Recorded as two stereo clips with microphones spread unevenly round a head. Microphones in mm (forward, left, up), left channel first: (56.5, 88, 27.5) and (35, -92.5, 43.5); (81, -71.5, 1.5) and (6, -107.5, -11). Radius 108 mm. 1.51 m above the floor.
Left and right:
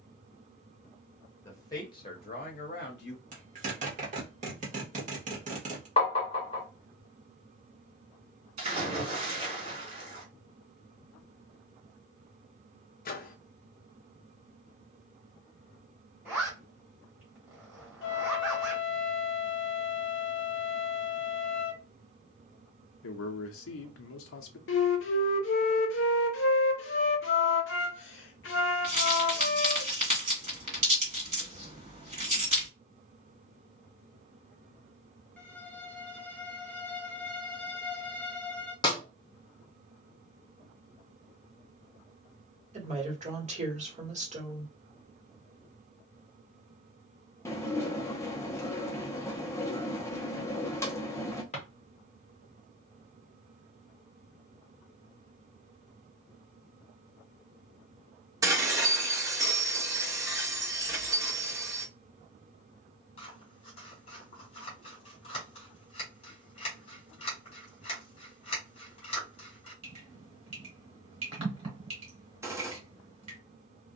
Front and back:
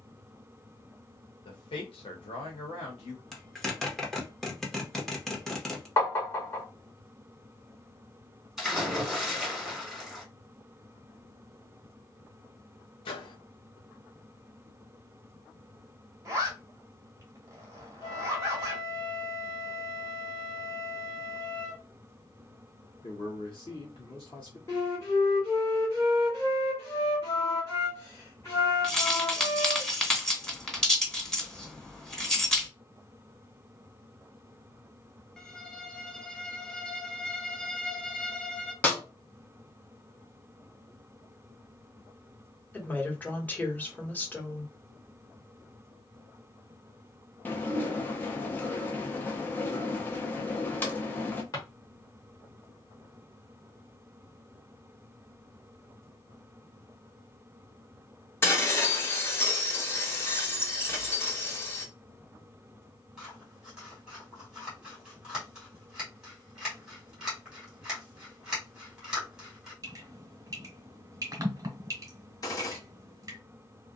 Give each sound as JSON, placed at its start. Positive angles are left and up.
{"t": 1.4, "sound": "a man speaking", "azimuth_deg": 5, "distance_m": 1.1}
{"t": 3.3, "sound": "a zipper", "azimuth_deg": -55, "distance_m": 1.2}
{"t": 6.0, "sound": "tapping", "azimuth_deg": 30, "distance_m": 1.0}
{"t": 8.6, "sound": "a splash", "azimuth_deg": -60, "distance_m": 1.9}
{"t": 13.1, "sound": "a microwave", "azimuth_deg": 40, "distance_m": 0.5}
{"t": 16.2, "sound": "a zipper", "azimuth_deg": -155, "distance_m": 1.1}
{"t": 18.0, "sound": "a flute", "azimuth_deg": 85, "distance_m": 0.6}
{"t": 23.0, "sound": "a man speaking", "azimuth_deg": 80, "distance_m": 0.5}
{"t": 24.7, "sound": "a flute", "azimuth_deg": 105, "distance_m": 0.5}
{"t": 28.8, "sound": "keys jangling", "azimuth_deg": -50, "distance_m": 1.8}
{"t": 35.4, "sound": "a violin", "azimuth_deg": 0, "distance_m": 0.6}
{"t": 38.8, "sound": "a snare drum", "azimuth_deg": 30, "distance_m": 0.8}
{"t": 42.7, "sound": "a woman speaking", "azimuth_deg": -45, "distance_m": 1.4}
{"t": 47.5, "sound": "dishes clattering", "azimuth_deg": 10, "distance_m": 0.6}
{"t": 51.5, "sound": "a drawer", "azimuth_deg": 35, "distance_m": 0.9}
{"t": 58.4, "sound": "dishes clattering", "azimuth_deg": -30, "distance_m": 1.3}
{"t": 63.2, "sound": "scissors", "azimuth_deg": 115, "distance_m": 1.2}
{"t": 69.8, "sound": "dripping", "azimuth_deg": -120, "distance_m": 1.5}
{"t": 72.4, "sound": "a gunshot", "azimuth_deg": -20, "distance_m": 1.1}